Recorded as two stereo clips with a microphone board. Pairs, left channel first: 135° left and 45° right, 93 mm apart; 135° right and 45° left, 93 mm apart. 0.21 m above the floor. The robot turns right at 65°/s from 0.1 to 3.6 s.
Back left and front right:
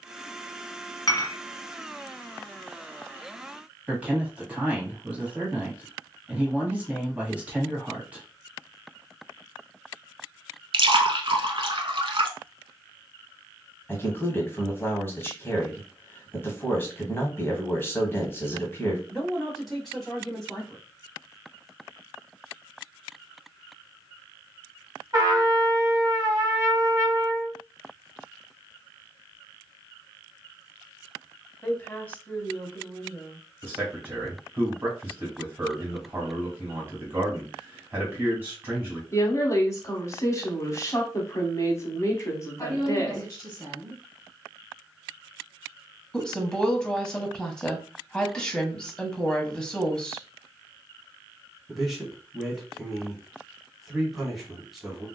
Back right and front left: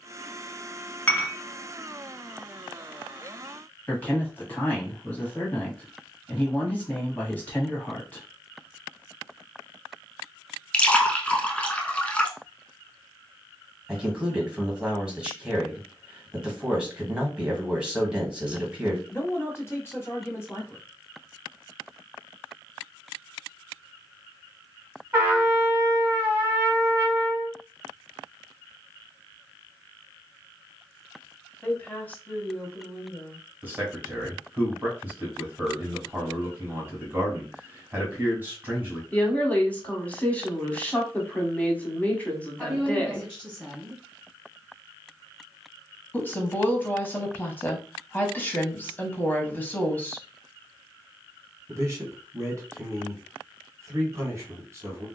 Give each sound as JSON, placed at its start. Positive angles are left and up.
{"t": 1.1, "sound": "dishes clattering", "azimuth_deg": 155, "distance_m": 1.2}
{"t": 3.9, "sound": "a man speaking", "azimuth_deg": -95, "distance_m": 1.4}
{"t": 10.7, "sound": "a splash", "azimuth_deg": -60, "distance_m": 0.6}
{"t": 13.9, "sound": "a man speaking", "azimuth_deg": 110, "distance_m": 1.3}
{"t": 19.1, "sound": "a man speaking", "azimuth_deg": -145, "distance_m": 1.7}
{"t": 25.1, "sound": "a trumpet", "azimuth_deg": -15, "distance_m": 1.5}
{"t": 31.6, "sound": "a woman speaking", "azimuth_deg": 175, "distance_m": 1.0}
{"t": 33.6, "sound": "a man speaking", "azimuth_deg": 0, "distance_m": 1.8}
{"t": 39.1, "sound": "a woman speaking", "azimuth_deg": 160, "distance_m": 1.1}
{"t": 42.6, "sound": "a woman speaking", "azimuth_deg": 125, "distance_m": 1.6}
{"t": 46.1, "sound": "a woman speaking", "azimuth_deg": -160, "distance_m": 1.0}
{"t": 51.7, "sound": "a man speaking", "azimuth_deg": 40, "distance_m": 1.4}